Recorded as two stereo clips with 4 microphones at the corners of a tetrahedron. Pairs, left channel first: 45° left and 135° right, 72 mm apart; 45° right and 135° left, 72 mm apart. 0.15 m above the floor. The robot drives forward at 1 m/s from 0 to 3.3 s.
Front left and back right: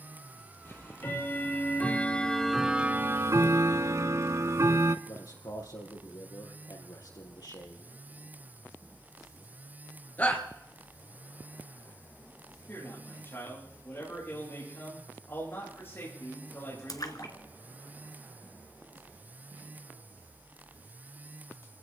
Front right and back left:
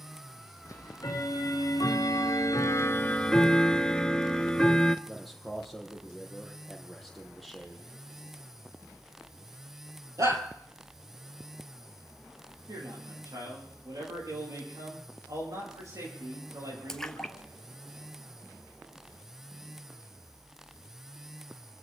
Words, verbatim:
Let us cross over the river and rest in the shade. Ah! Fear not, my child. Whatever ill may come, I'll not forsake thee until I bring you home.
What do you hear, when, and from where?
0.7 s ticking: 10° right, 2.5 m; by 5.0 s 120° right, 0.8 m
5.1 s a man speaking: 45° left, 4.5 m
10.2 s a shout: 110° left, 3 m
12.7 s a man speaking: 100° left, 9 m
16.9 s a splash: 35° left, 1.3 m